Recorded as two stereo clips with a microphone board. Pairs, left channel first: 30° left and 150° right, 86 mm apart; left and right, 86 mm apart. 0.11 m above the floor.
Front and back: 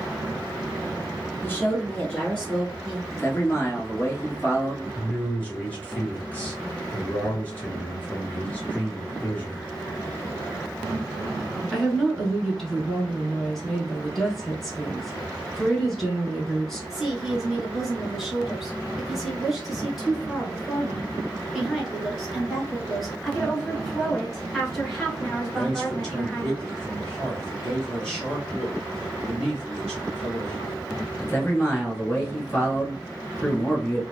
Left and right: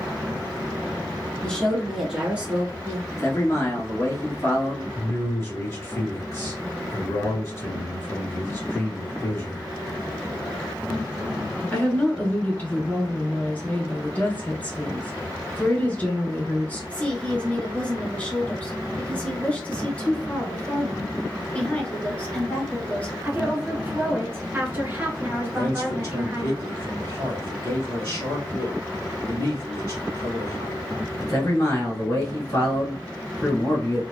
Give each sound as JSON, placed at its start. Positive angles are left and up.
{"t": 1.4, "sound": "a woman speaking", "azimuth_deg": 30, "distance_m": 1.2}
{"t": 3.1, "sound": "a man speaking", "azimuth_deg": 65, "distance_m": 1.4}
{"t": 5.0, "sound": "a man speaking", "azimuth_deg": 90, "distance_m": 1.9}
{"t": 11.7, "sound": "a woman speaking", "azimuth_deg": 115, "distance_m": 1.1}
{"t": 16.9, "sound": "a woman speaking", "azimuth_deg": 130, "distance_m": 1.1}
{"t": 23.2, "sound": "a woman speaking", "azimuth_deg": -50, "distance_m": 1.6}
{"t": 25.5, "sound": "a man speaking", "azimuth_deg": 120, "distance_m": 1.8}
{"t": 31.2, "sound": "a man speaking", "azimuth_deg": 80, "distance_m": 1.9}